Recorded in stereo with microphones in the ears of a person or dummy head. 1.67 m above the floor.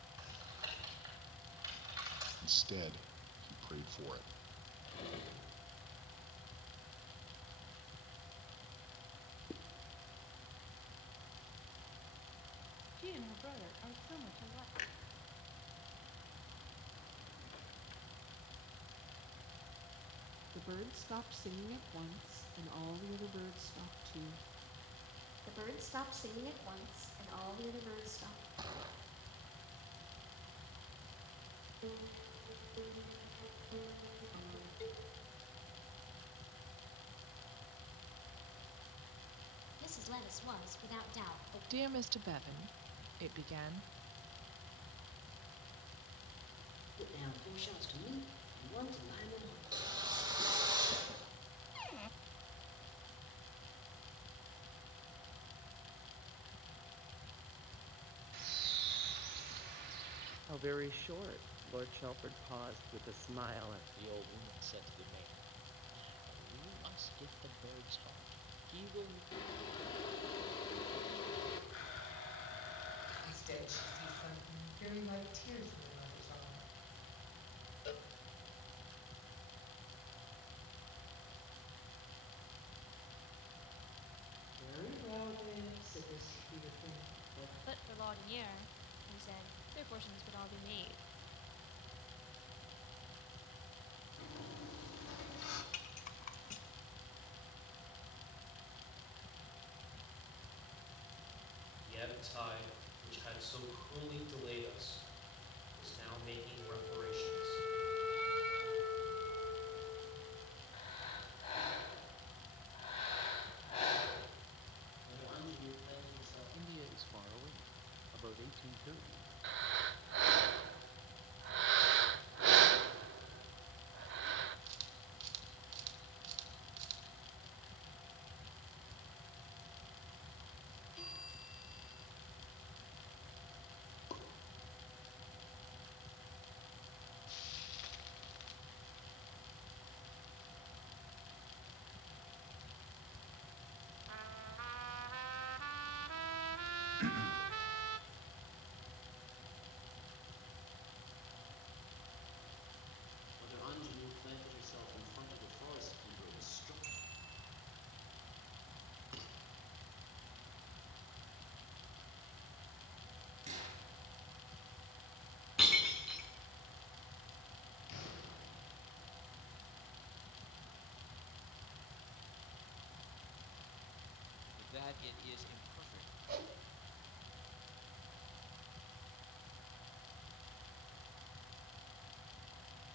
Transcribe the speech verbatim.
Instead, he prayed for it. She and her brother are so much alike. The birds stopped singing at once, and all the other birds stopped too. The birds stopped singing at once, and all the other birds stopped. Missus Lettuce was, without doubt, a... Dear Mister Bevan, it began. Put down four shots to me and one to Lyman Hall. How very short. Lord Chelford paused with a smile. At the old woman said to the maid, now we must get the bird's heart. He will... Instead, she sees something very like tears in her mother's eyes. Very well, then, said Mister Peterkin. But, but for Laudonniere, he said, their fortunes would all be made. The ebb tide, which had so cruelly delayed us, was now making reparations. Another ingenue pledged himself. India is far away, about eighteen thirty. Mother Ingenue planted herself in front of the forest keeper and struck him. That it is imperfect.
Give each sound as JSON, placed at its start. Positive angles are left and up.
{"t": 0.2, "sound": "typing on a keyboard", "side_deg": -15, "distance_m": 9.0}
{"t": 2.4, "sound": "a man speaking", "side_deg": -30, "distance_m": 0.7}
{"t": 4.9, "sound": "a drawer", "side_deg": 35, "distance_m": 3.0}
{"t": 9.5, "sound": "a zipper", "side_deg": 10, "distance_m": 0.8}
{"t": 13.0, "sound": "a woman speaking", "side_deg": 10, "distance_m": 1.5}
{"t": 14.8, "sound": "a clunk", "side_deg": 40, "distance_m": 1.0}
{"t": 20.5, "sound": "a woman speaking", "side_deg": -15, "distance_m": 0.6}
{"t": 25.5, "sound": "a woman speaking", "side_deg": -15, "distance_m": 3.5}
{"t": 28.6, "sound": "a gunshot", "side_deg": -20, "distance_m": 0.6}
{"t": 31.8, "sound": "a piano", "side_deg": -55, "distance_m": 2.0}
{"t": 34.8, "sound": "a cowbell", "side_deg": 20, "distance_m": 1.9}
{"t": 39.8, "sound": "a woman speaking", "side_deg": 75, "distance_m": 2.5}
{"t": 41.7, "sound": "a woman speaking", "side_deg": -70, "distance_m": 0.5}
{"t": 47.0, "sound": "a man speaking", "side_deg": 35, "distance_m": 5.0}
{"t": 49.6, "sound": "a whoosh", "side_deg": -20, "distance_m": 2.5}
{"t": 51.8, "sound": "a cupboard door", "side_deg": 5, "distance_m": 0.7}
{"t": 58.3, "sound": "a bird", "side_deg": -55, "distance_m": 2.5}
{"t": 60.5, "sound": "a woman speaking", "side_deg": -15, "distance_m": 0.6}
{"t": 64.0, "sound": "a man speaking", "side_deg": -35, "distance_m": 0.9}
{"t": 69.3, "sound": "boiling", "side_deg": 25, "distance_m": 2.5}
{"t": 71.7, "sound": "a blender", "side_deg": 80, "distance_m": 10.0}
{"t": 73.2, "sound": "a woman speaking", "side_deg": 60, "distance_m": 9.0}
{"t": 77.8, "sound": "a cowbell", "side_deg": 55, "distance_m": 0.9}
{"t": 84.5, "sound": "a woman speaking", "side_deg": 25, "distance_m": 4.5}
{"t": 87.7, "sound": "a woman speaking", "side_deg": 45, "distance_m": 1.1}
{"t": 94.2, "sound": "a sliding door", "side_deg": 80, "distance_m": 3.0}
{"t": 95.7, "sound": "a rattle", "side_deg": 40, "distance_m": 1.5}
{"t": 101.8, "sound": "a man speaking", "side_deg": 0, "distance_m": 8.5}
{"t": 106.6, "sound": "a flute", "side_deg": -5, "distance_m": 7.0}
{"t": 110.7, "sound": "breathing", "side_deg": 35, "distance_m": 5.0}
{"t": 115.0, "sound": "a woman speaking", "side_deg": 60, "distance_m": 9.0}
{"t": 116.5, "sound": "a man speaking", "side_deg": -20, "distance_m": 1.0}
{"t": 119.4, "sound": "breathing", "side_deg": -65, "distance_m": 0.7}
{"t": 124.7, "sound": "a camera shutter", "side_deg": -65, "distance_m": 2.0}
{"t": 131.0, "sound": "a bell", "side_deg": 0, "distance_m": 5.0}
{"t": 134.1, "sound": "a pop", "side_deg": 45, "distance_m": 3.5}
{"t": 137.3, "sound": "frying", "side_deg": 50, "distance_m": 1.0}
{"t": 144.1, "sound": "a trumpet", "side_deg": -85, "distance_m": 0.8}
{"t": 147.0, "sound": "throat clearing", "side_deg": -55, "distance_m": 2.0}
{"t": 153.4, "sound": "a woman speaking", "side_deg": 70, "distance_m": 5.0}
{"t": 156.8, "sound": "a bicycle bell", "side_deg": -30, "distance_m": 5.5}
{"t": 159.1, "sound": "breaking glass", "side_deg": -10, "distance_m": 8.0}
{"t": 163.5, "sound": "a gunshot", "side_deg": -30, "distance_m": 8.0}
{"t": 165.6, "sound": "breaking glass", "side_deg": 0, "distance_m": 5.5}
{"t": 167.9, "sound": "an explosion", "side_deg": 80, "distance_m": 9.0}
{"t": 174.6, "sound": "a man speaking", "side_deg": 70, "distance_m": 1.0}
{"t": 176.3, "sound": "a whoosh", "side_deg": -50, "distance_m": 1.4}